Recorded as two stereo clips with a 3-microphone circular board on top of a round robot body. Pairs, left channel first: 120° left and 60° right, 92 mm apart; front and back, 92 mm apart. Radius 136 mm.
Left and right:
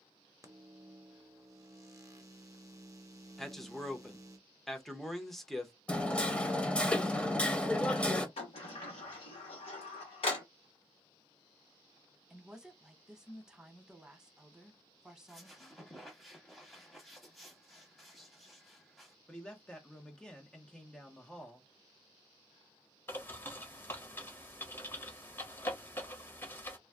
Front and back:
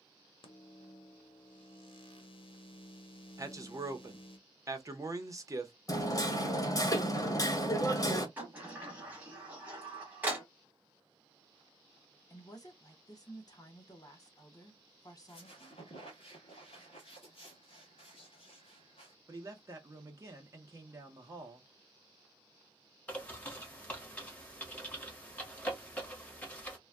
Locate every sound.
0.4 s a microwave: 5° right, 0.9 m
3.4 s a man speaking: 155° right, 1.0 m
5.9 s hammering: 45° left, 1.0 m
8.4 s a sliding door: 105° left, 0.9 m
12.3 s a woman speaking: 20° left, 1.4 m
15.3 s a squeak: 30° left, 0.7 m
19.3 s a man speaking: 170° right, 0.9 m
23.1 s a bird: 65° left, 1.3 m